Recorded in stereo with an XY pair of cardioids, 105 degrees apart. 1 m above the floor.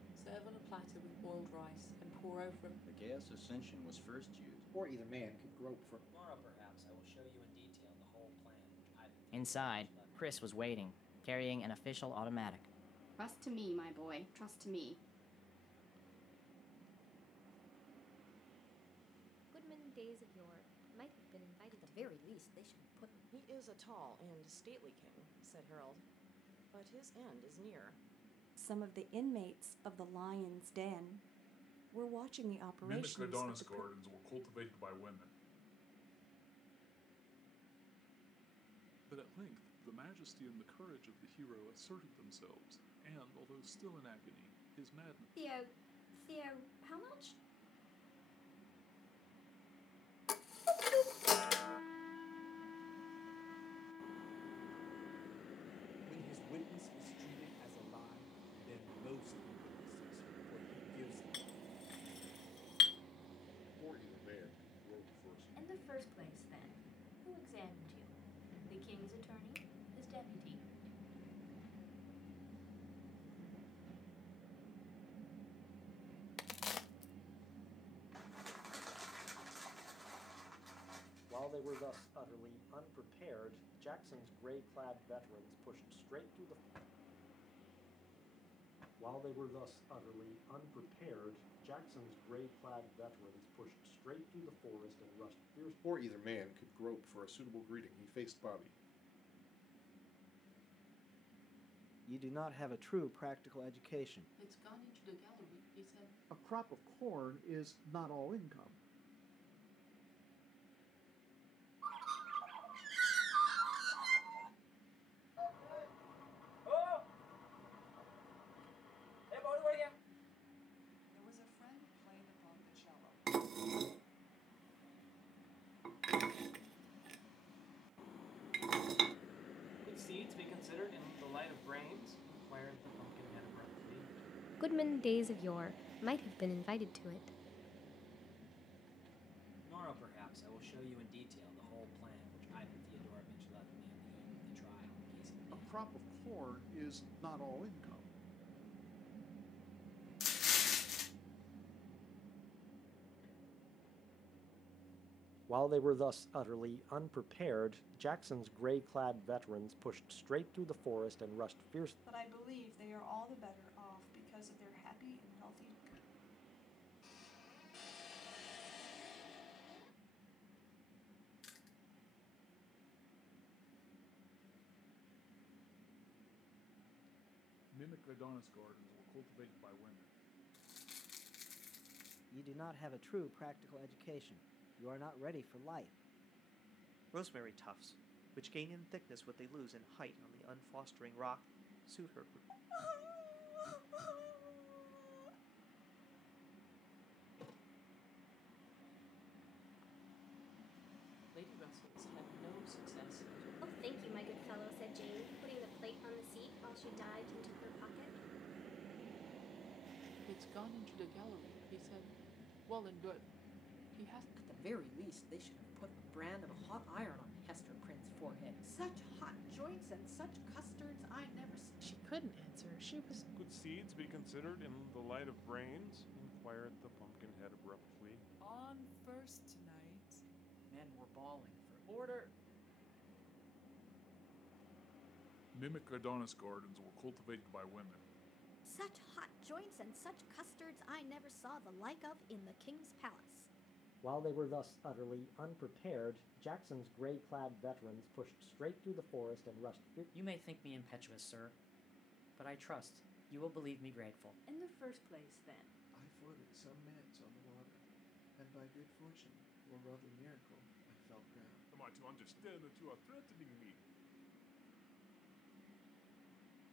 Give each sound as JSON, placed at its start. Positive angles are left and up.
{"t": 0.2, "sound": "a woman speaking", "azimuth_deg": 55, "distance_m": 2.5}
{"t": 2.9, "sound": "a man speaking", "azimuth_deg": 25, "distance_m": 1.4}
{"t": 4.7, "sound": "a man speaking", "azimuth_deg": 5, "distance_m": 1.5}
{"t": 6.1, "sound": "a man speaking", "azimuth_deg": 55, "distance_m": 3.0}
{"t": 9.3, "sound": "a man speaking", "azimuth_deg": 45, "distance_m": 0.6}
{"t": 13.2, "sound": "a woman speaking", "azimuth_deg": 0, "distance_m": 1.3}
{"t": 19.5, "sound": "a woman speaking", "azimuth_deg": -30, "distance_m": 1.1}
{"t": 21.7, "sound": "a woman speaking", "azimuth_deg": 65, "distance_m": 1.1}
{"t": 23.3, "sound": "a woman speaking", "azimuth_deg": -45, "distance_m": 1.0}
{"t": 28.6, "sound": "a woman speaking", "azimuth_deg": -70, "distance_m": 0.8}
{"t": 32.8, "sound": "a man speaking", "azimuth_deg": 35, "distance_m": 2.5}
{"t": 39.1, "sound": "a man speaking", "azimuth_deg": -35, "distance_m": 0.8}
{"t": 45.4, "sound": "a woman speaking", "azimuth_deg": 45, "distance_m": 2.5}
{"t": 50.3, "sound": "a chime", "azimuth_deg": 50, "distance_m": 0.9}
{"t": 51.6, "sound": "a flute", "azimuth_deg": 20, "distance_m": 0.8}
{"t": 56.1, "sound": "a man speaking", "azimuth_deg": 40, "distance_m": 2.0}
{"t": 61.3, "sound": "a clink", "azimuth_deg": 70, "distance_m": 2.5}
{"t": 63.8, "sound": "a man speaking", "azimuth_deg": 65, "distance_m": 2.0}
{"t": 65.6, "sound": "a woman speaking", "azimuth_deg": 55, "distance_m": 3.0}
{"t": 69.5, "sound": "a finger snap", "azimuth_deg": 5, "distance_m": 1.1}
{"t": 76.4, "sound": "a crack", "azimuth_deg": 50, "distance_m": 0.8}
{"t": 78.1, "sound": "crushing", "azimuth_deg": -10, "distance_m": 1.2}
{"t": 81.3, "sound": "a man speaking", "azimuth_deg": 5, "distance_m": 2.0}
{"t": 86.8, "sound": "a drawer", "azimuth_deg": -10, "distance_m": 1.7}
{"t": 89.0, "sound": "a man speaking", "azimuth_deg": 40, "distance_m": 2.0}
{"t": 95.8, "sound": "a man speaking", "azimuth_deg": 55, "distance_m": 1.3}
{"t": 102.1, "sound": "a man speaking", "azimuth_deg": 5, "distance_m": 0.7}
{"t": 104.4, "sound": "a woman speaking", "azimuth_deg": 55, "distance_m": 3.0}
{"t": 106.3, "sound": "a man speaking", "azimuth_deg": -55, "distance_m": 0.8}
{"t": 111.8, "sound": "a bird", "azimuth_deg": -50, "distance_m": 0.9}
{"t": 115.4, "sound": "a shout", "azimuth_deg": 70, "distance_m": 2.0}
{"t": 121.1, "sound": "a woman speaking", "azimuth_deg": 65, "distance_m": 2.5}
{"t": 123.3, "sound": "dishes clattering", "azimuth_deg": -50, "distance_m": 0.7}
{"t": 129.8, "sound": "a man speaking", "azimuth_deg": 50, "distance_m": 3.0}
{"t": 134.6, "sound": "a woman speaking", "azimuth_deg": 30, "distance_m": 0.5}
{"t": 139.7, "sound": "a man speaking", "azimuth_deg": 35, "distance_m": 1.9}
{"t": 145.5, "sound": "a man speaking", "azimuth_deg": -10, "distance_m": 1.2}
{"t": 150.2, "sound": "an explosion", "azimuth_deg": 60, "distance_m": 1.1}
{"t": 155.5, "sound": "a man speaking", "azimuth_deg": -40, "distance_m": 0.5}
{"t": 162.1, "sound": "a woman speaking", "azimuth_deg": 50, "distance_m": 2.5}
{"t": 165.9, "sound": "a squeak", "azimuth_deg": 50, "distance_m": 1.8}
{"t": 171.4, "sound": "chewing", "azimuth_deg": 50, "distance_m": 1.7}
{"t": 177.7, "sound": "a man speaking", "azimuth_deg": 70, "distance_m": 0.6}
{"t": 180.5, "sound": "crumpling", "azimuth_deg": 55, "distance_m": 1.4}
{"t": 182.3, "sound": "a man speaking", "azimuth_deg": 10, "distance_m": 0.5}
{"t": 187.1, "sound": "a man speaking", "azimuth_deg": -35, "distance_m": 0.7}
{"t": 192.5, "sound": "crying", "azimuth_deg": 60, "distance_m": 1.0}
{"t": 197.4, "sound": "a thud", "azimuth_deg": 35, "distance_m": 1.8}
{"t": 201.3, "sound": "a woman speaking", "azimuth_deg": 60, "distance_m": 2.0}
{"t": 203.6, "sound": "a woman speaking", "azimuth_deg": 50, "distance_m": 2.5}
{"t": 210.3, "sound": "a woman speaking", "azimuth_deg": -60, "distance_m": 0.8}
{"t": 214.4, "sound": "a woman speaking", "azimuth_deg": 10, "distance_m": 1.6}
{"t": 218.6, "sound": "a woman speaking", "azimuth_deg": 20, "distance_m": 2.0}
{"t": 221.8, "sound": "a woman speaking", "azimuth_deg": -15, "distance_m": 0.6}
{"t": 223.4, "sound": "a man speaking", "azimuth_deg": 50, "distance_m": 0.6}
{"t": 228.4, "sound": "a woman speaking", "azimuth_deg": 45, "distance_m": 1.2}
{"t": 230.7, "sound": "a man speaking", "azimuth_deg": -35, "distance_m": 1.2}
{"t": 235.5, "sound": "a man speaking", "azimuth_deg": 30, "distance_m": 0.6}
{"t": 238.7, "sound": "a woman speaking", "azimuth_deg": 25, "distance_m": 0.7}
{"t": 244.0, "sound": "a man speaking", "azimuth_deg": 35, "distance_m": 0.9}
{"t": 250.1, "sound": "a man speaking", "azimuth_deg": 25, "distance_m": 1.2}
{"t": 254.5, "sound": "a woman speaking", "azimuth_deg": 10, "distance_m": 2.0}
{"t": 255.9, "sound": "a man speaking", "azimuth_deg": 50, "distance_m": 1.6}
{"t": 261.7, "sound": "a man speaking", "azimuth_deg": 55, "distance_m": 1.1}